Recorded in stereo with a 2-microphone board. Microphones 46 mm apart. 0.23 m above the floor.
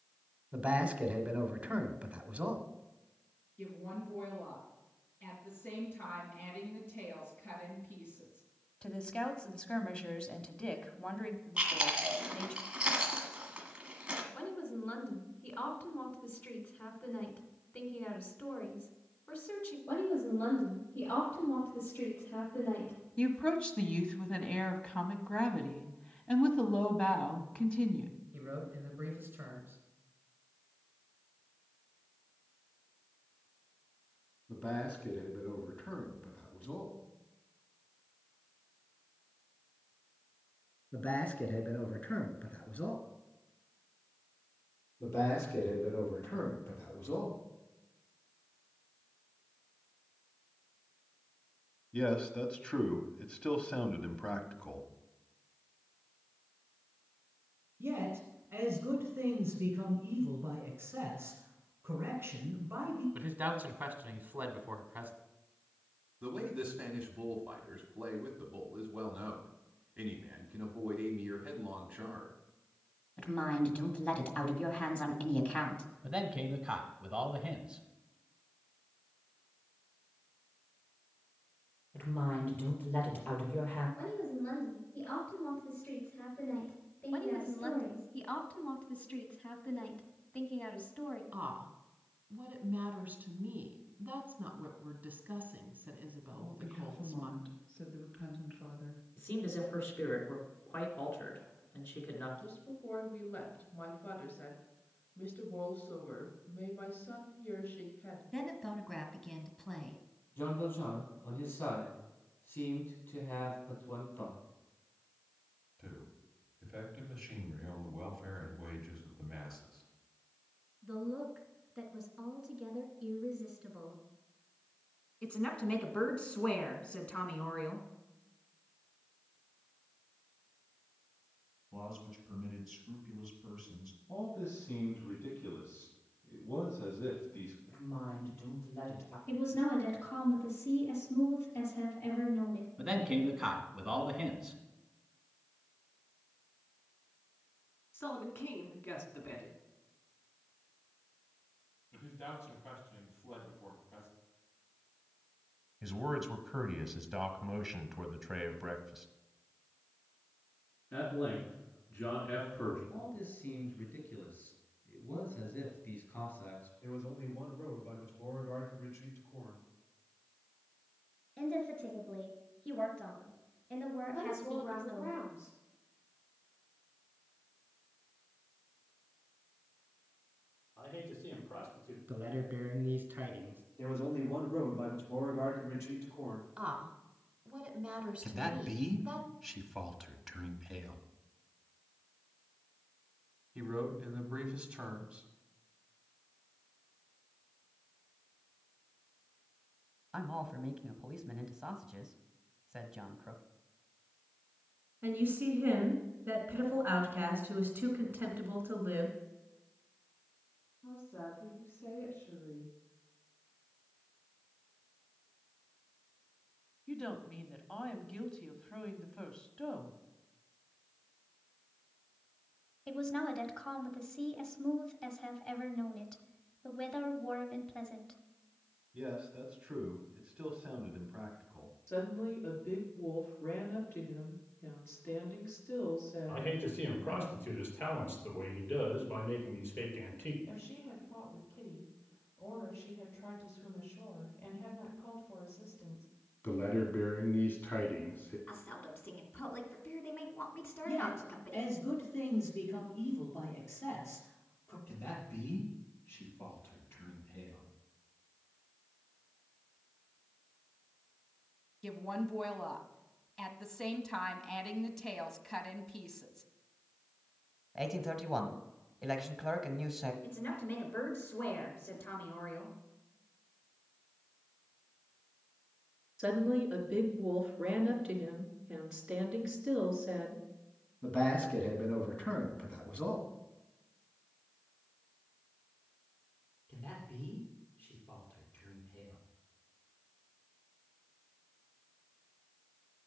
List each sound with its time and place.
0.5 s a man speaking: 30° right (ahead or behind), 1.3 m
3.6 s a woman speaking: 50° left (ahead or behind), 4 m
8.8 s a woman speaking: 25° left (ahead or behind), 1.0 m
11.6 s chewing: 20° right (ahead or behind), 1.5 m
14.3 s a woman speaking: 50° left (ahead or behind), 2 m
19.9 s a woman speaking: 65° left (ahead or behind), 6 m
23.2 s a woman speaking: 25° left (ahead or behind), 1.2 m
28.3 s a man speaking: 45° right (ahead or behind), 3 m
34.5 s a man speaking: 40° left (ahead or behind), 1.4 m
40.9 s a man speaking: 35° left (ahead or behind), 2 m
45.0 s a man speaking: 75° left (ahead or behind), 5.5 m
51.9 s a man speaking: 25° left (ahead or behind), 1.0 m
57.8 s a man speaking: 50° right (ahead or behind), 2 m
63.1 s a man speaking: 40° right (ahead or behind), 1.3 m
66.2 s a man speaking: 20° right (ahead or behind), 1.4 m
73.2 s a woman speaking: 30° left (ahead or behind), 1.7 m
76.0 s a man speaking: 15° right (ahead or behind), 1.2 m
81.9 s a woman speaking: 45° left (ahead or behind), 4 m
84.0 s a woman speaking: 60° left (ahead or behind), 4 m
87.1 s a woman speaking: 30° left (ahead or behind), 1.6 m
91.3 s a woman speaking: 40° right (ahead or behind), 1.8 m
96.3 s a woman speaking: 20° left (ahead or behind), 3 m
99.2 s a man speaking: 60° left (ahead or behind), 3 m
102.4 s a woman speaking: 55° left (ahead or behind), 3 m
108.3 s a woman speaking: 10° left (ahead or behind), 1.4 m
110.4 s a man speaking: 60° left (ahead or behind), 5.5 m
115.8 s a man speaking: centre (ahead or behind), 4.5 m
120.8 s a woman speaking: 10° right (ahead or behind), 2.5 m
125.2 s a woman speaking: 25° left (ahead or behind), 2.0 m
131.7 s a man speaking: 5° right (ahead or behind), 5 m
134.1 s a man speaking: 60° left (ahead or behind), 6 m
137.7 s a woman speaking: 75° left (ahead or behind), 5 m
139.3 s a woman speaking: 70° left (ahead or behind), 5 m
142.8 s a man speaking: 5° right (ahead or behind), 2.0 m
147.9 s a man speaking: 60° left (ahead or behind), 2 m
151.9 s a man speaking: 60° left (ahead or behind), 4.5 m
155.8 s a man speaking: 5° right (ahead or behind), 1.2 m
160.9 s a man speaking: 60° left (ahead or behind), 2.5 m
162.9 s a man speaking: 50° left (ahead or behind), 3.5 m
166.8 s a man speaking: 70° left (ahead or behind), 5.5 m
171.4 s a woman speaking: 20° left (ahead or behind), 3 m
174.1 s a woman speaking: 70° left (ahead or behind), 4.5 m
180.8 s a man speaking: 80° left, 6 m
182.1 s a man speaking: 45° right (ahead or behind), 2 m
183.8 s a man speaking: 75° left (ahead or behind), 6 m
186.6 s a woman speaking: 25° right (ahead or behind), 1.0 m
188.2 s a man speaking: centre (ahead or behind), 1.2 m
193.6 s a man speaking: 20° right (ahead or behind), 1.6 m
200.1 s a man speaking: 15° right (ahead or behind), 1.0 m
205.0 s a woman speaking: 45° right (ahead or behind), 3 m
210.8 s a woman speaking: 55° left (ahead or behind), 6 m
216.9 s a woman speaking: 20° left (ahead or behind), 1.0 m
222.9 s a woman speaking: 15° left (ahead or behind), 1.1 m
228.9 s a man speaking: 20° right (ahead or behind), 1.4 m
231.9 s a woman speaking: 70° left (ahead or behind), 4.5 m
236.3 s a man speaking: 50° left (ahead or behind), 4 m
240.5 s a woman speaking: 75° left (ahead or behind), 6 m
246.4 s a man speaking: 50° left (ahead or behind), 1.5 m
248.5 s a woman speaking: 55° left (ahead or behind), 2.5 m
250.8 s a man speaking: 75° left (ahead or behind), 4 m
254.9 s a man speaking: 65° left (ahead or behind), 4 m
261.8 s a woman speaking: 10° left (ahead or behind), 1.2 m
267.8 s a man speaking: 5° right (ahead or behind), 1.1 m
270.2 s a woman speaking: 60° left (ahead or behind), 3 m
276.2 s a woman speaking: 15° right (ahead or behind), 3.5 m
281.0 s a man speaking: 30° left (ahead or behind), 2 m
286.7 s a man speaking: 50° left (ahead or behind), 4 m